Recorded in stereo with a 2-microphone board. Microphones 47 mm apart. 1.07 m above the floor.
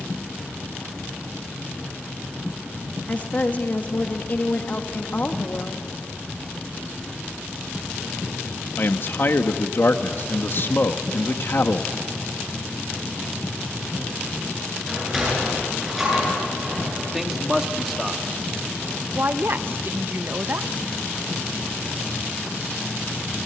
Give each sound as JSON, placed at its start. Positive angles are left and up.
{"t": 3.1, "sound": "a woman speaking", "side_deg": 35, "distance_m": 1.7}
{"t": 8.8, "sound": "a man speaking", "side_deg": 50, "distance_m": 1.2}
{"t": 14.9, "sound": "a sliding door", "side_deg": -5, "distance_m": 8.5}
{"t": 17.1, "sound": "a man speaking", "side_deg": -5, "distance_m": 2.0}
{"t": 19.1, "sound": "a woman speaking", "side_deg": -50, "distance_m": 0.9}